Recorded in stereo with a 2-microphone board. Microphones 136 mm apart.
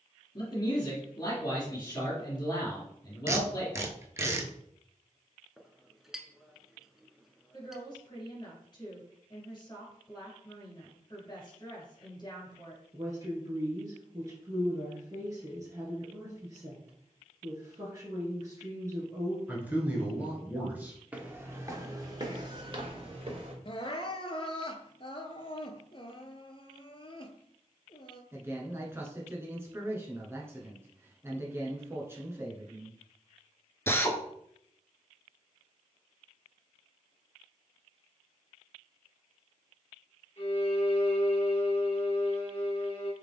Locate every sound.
0.3 s a man speaking: 35° left (ahead or behind), 2.5 m
3.3 s tape being pulled: 20° right (ahead or behind), 0.8 m
5.6 s a clink: 5° right (ahead or behind), 0.7 m
7.5 s a woman speaking: 35° left (ahead or behind), 2.5 m
12.9 s a woman speaking: 25° right (ahead or behind), 1.3 m
19.5 s a man speaking: 15° right (ahead or behind), 1.5 m
21.1 s footsteps: 10° right (ahead or behind), 1.5 m; by 23.6 s 50° right (ahead or behind), 2.5 m
23.6 s crying: 45° left (ahead or behind), 0.6 m
28.3 s a man speaking: 20° right (ahead or behind), 1.0 m
33.9 s a drill: 15° left (ahead or behind), 0.6 m
40.4 s a violin: 45° left (ahead or behind), 1.5 m